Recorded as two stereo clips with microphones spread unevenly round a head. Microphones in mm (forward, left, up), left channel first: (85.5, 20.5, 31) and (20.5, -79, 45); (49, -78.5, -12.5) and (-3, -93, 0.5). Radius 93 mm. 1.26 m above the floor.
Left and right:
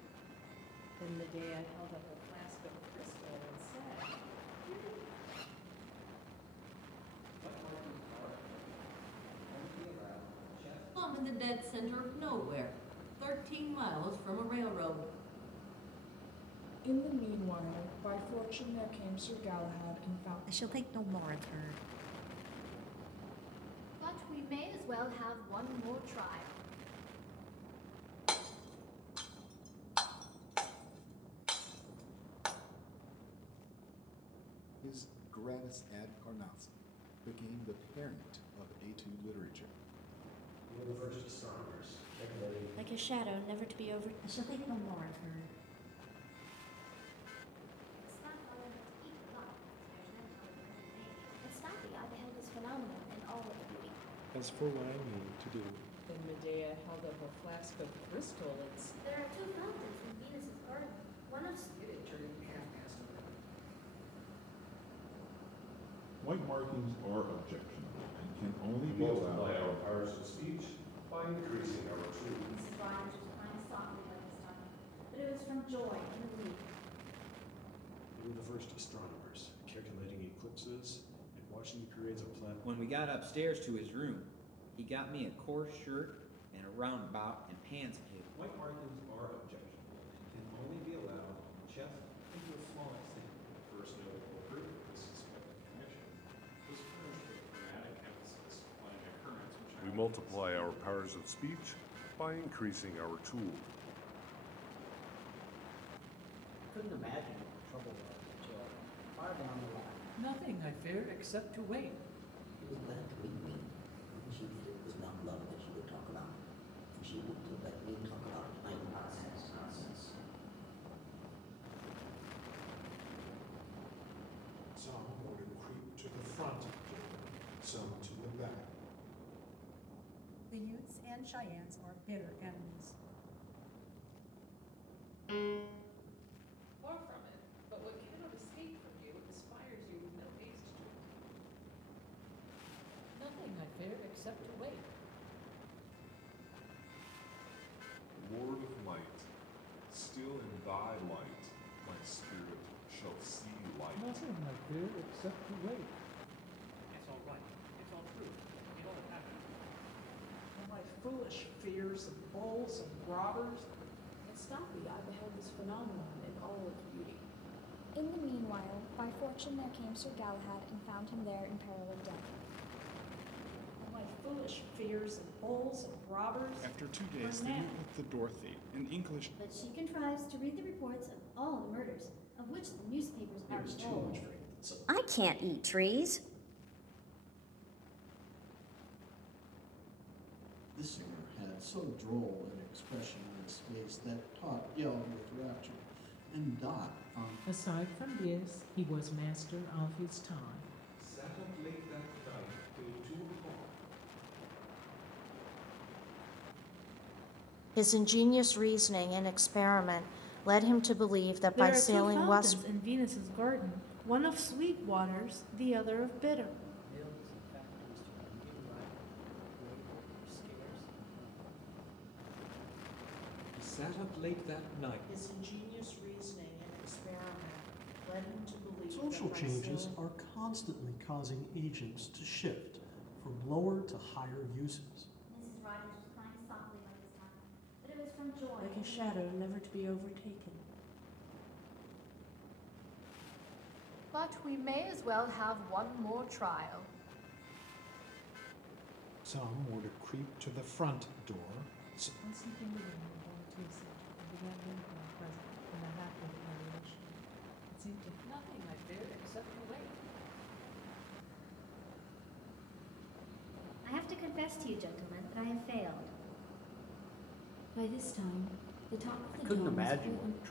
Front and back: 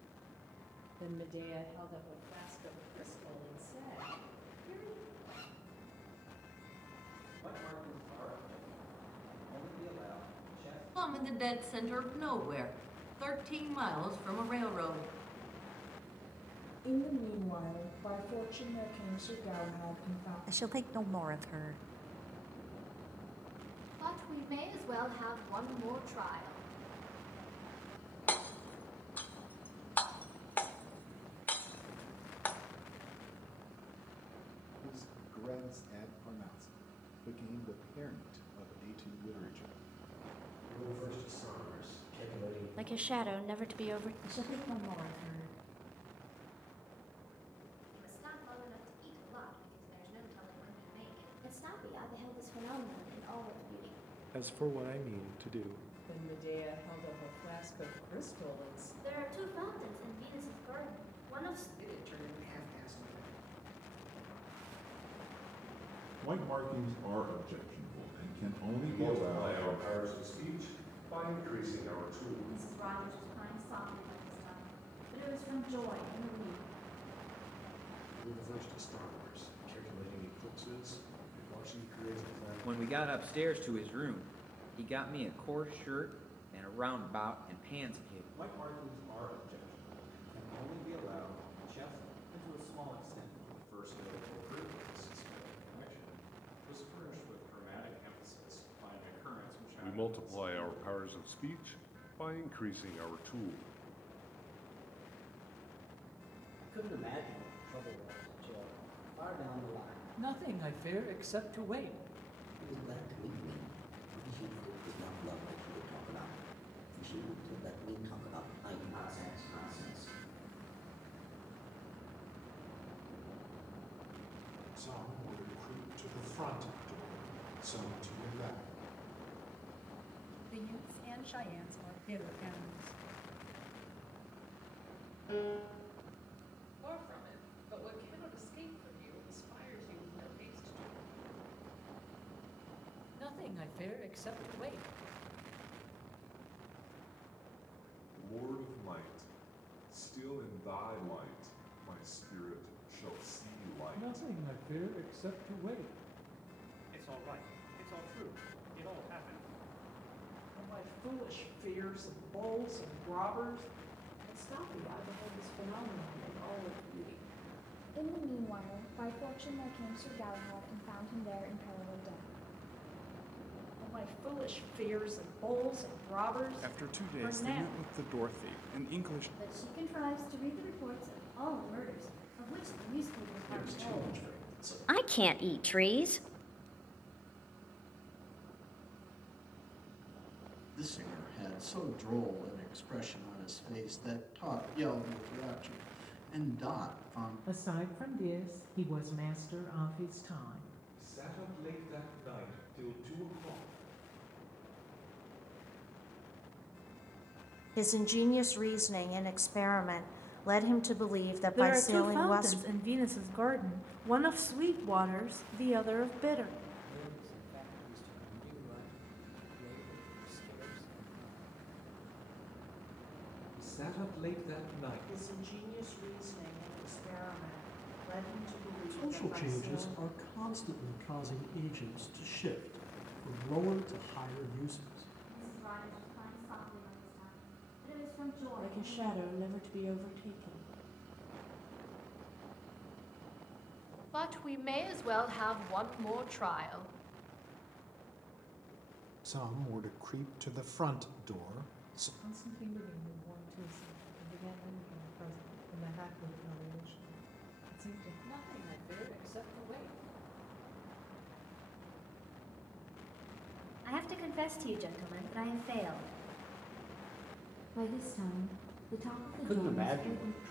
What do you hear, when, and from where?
1.0 s a woman speaking: 160° left, 0.5 m; by 4.9 s 150° left, 4.5 m
3.9 s a zipper: 85° left, 1.2 m
7.4 s a man speaking: 175° right, 6 m
10.9 s a woman speaking: 85° right, 2.0 m
16.8 s a woman speaking: 50° left, 1.2 m
20.5 s a woman speaking: 120° right, 0.5 m
24.0 s a woman speaking: 170° right, 1.6 m
28.3 s hammering: 50° right, 0.9 m
34.8 s a man speaking: 85° left, 0.9 m
40.7 s a man speaking: 170° left, 6.5 m
42.8 s a woman speaking: 90° right, 0.8 m
44.2 s a woman speaking: 115° left, 1.4 m
47.9 s a woman speaking: 165° right, 7 m
51.4 s a woman speaking: 150° left, 2.5 m
54.3 s a man speaking: 100° right, 0.7 m
56.1 s a woman speaking: 30° left, 1.2 m
59.0 s a woman speaking: 150° right, 5 m
61.8 s a man speaking: 170° right, 7 m
66.2 s a man speaking: 175° left, 1.0 m
68.8 s a man speaking: 175° right, 7 m
72.4 s a woman speaking: 170° left, 3.5 m
78.2 s a man speaking: 105° left, 2 m
82.6 s a man speaking: 95° right, 0.8 m
88.3 s a man speaking: 165° right, 3.5 m
93.5 s a man speaking: 155° left, 7.5 m
99.8 s a man speaking: 5° left, 0.6 m
106.6 s a man speaking: 150° left, 2 m
110.2 s a man speaking: 130° right, 1.4 m
112.6 s a man speaking: 170° right, 6 m
118.9 s a man speaking: 160° left, 6.5 m
124.8 s a man speaking: 155° right, 4 m
130.5 s a woman speaking: 55° right, 1.1 m
135.3 s a piano: 65° left, 1.1 m
136.8 s a woman speaking: 160° right, 5.5 m
143.2 s a man speaking: 75° right, 1.2 m
148.2 s a man speaking: 65° left, 1.2 m
153.9 s a man speaking: 170° left, 0.5 m
156.9 s a man speaking: 120° right, 2.5 m
160.6 s a woman speaking: 125° left, 2.5 m
164.3 s a woman speaking: 120° left, 2.5 m
167.9 s a woman speaking: 80° left, 0.8 m
173.8 s a woman speaking: 90° right, 1.8 m
176.6 s a man speaking: 110° right, 0.7 m
179.4 s a woman speaking: 105° left, 2.5 m
183.5 s a man speaking: 175° right, 6 m
184.9 s a woman speaking: 55° right, 0.6 m
190.8 s a man speaking: 85° right, 1.9 m
197.5 s a woman speaking: 115° left, 0.7 m
200.9 s a man speaking: 145° left, 4.5 m
207.8 s a woman speaking: 5° left, 0.5 m
211.6 s a woman speaking: 110° right, 1.0 m
216.9 s a man speaking: 165° right, 1.6 m
223.6 s a man speaking: 30° left, 1.0 m
225.1 s a woman speaking: 110° left, 2 m
228.9 s a man speaking: 5° left, 1.1 m
235.3 s a woman speaking: 170° left, 6.5 m
238.6 s a woman speaking: 130° left, 1.0 m
244.1 s a woman speaking: 55° right, 1.1 m
249.2 s a man speaking: 175° right, 0.5 m
252.2 s a woman speaking: 120° left, 1.1 m
258.2 s a man speaking: 150° left, 1.9 m
263.9 s a woman speaking: 115° right, 1.6 m
267.8 s a woman speaking: 90° left, 1.4 m
269.3 s a man speaking: 120° left, 0.8 m